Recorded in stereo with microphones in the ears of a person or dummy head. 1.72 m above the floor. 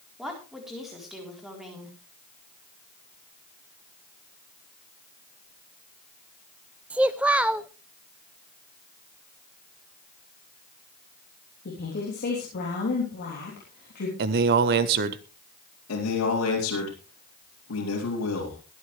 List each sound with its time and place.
0.2 s a woman speaking: 5° right (ahead or behind), 4 m
6.9 s a child speaking: 10° right (ahead or behind), 0.7 m
11.7 s a woman speaking: 50° left (ahead or behind), 3.5 m
14.2 s a man speaking: 55° right (ahead or behind), 1.2 m
15.9 s a man speaking: 80° left, 4 m